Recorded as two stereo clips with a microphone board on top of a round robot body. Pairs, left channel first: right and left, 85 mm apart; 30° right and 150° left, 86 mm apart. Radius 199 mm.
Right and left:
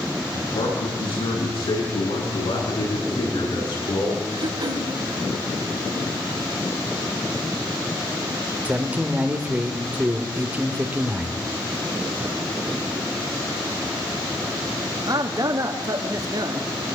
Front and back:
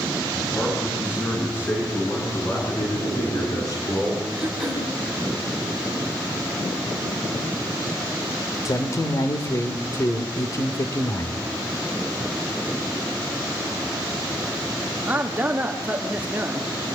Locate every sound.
0.3 s a man speaking: 95° right, 10 m; by 4.2 s 70° right, 9.5 m
4.3 s throat clearing: 65° left, 4.5 m
8.7 s a man speaking: 20° left, 2.0 m
15.1 s a man speaking: 85° left, 1.8 m